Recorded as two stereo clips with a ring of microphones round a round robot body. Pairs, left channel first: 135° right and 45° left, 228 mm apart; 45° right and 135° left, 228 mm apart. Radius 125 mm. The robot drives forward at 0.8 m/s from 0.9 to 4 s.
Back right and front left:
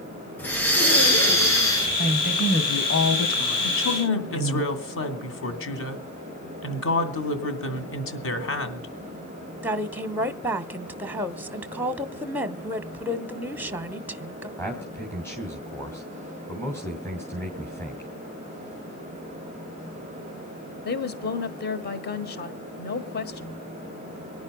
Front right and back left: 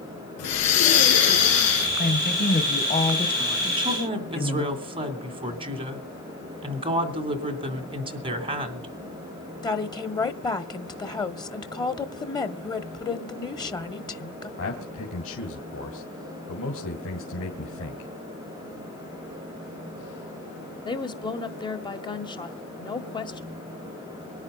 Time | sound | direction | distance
0.4 | breathing | 55° right | 6 m
2.0 | a woman speaking | 85° right | 2.5 m
3.6 | a woman speaking | 155° right | 2.5 m
9.6 | a woman speaking | 20° right | 0.9 m
14.6 | a man speaking | 55° right | 3 m
20.9 | a woman speaking | 110° right | 1.5 m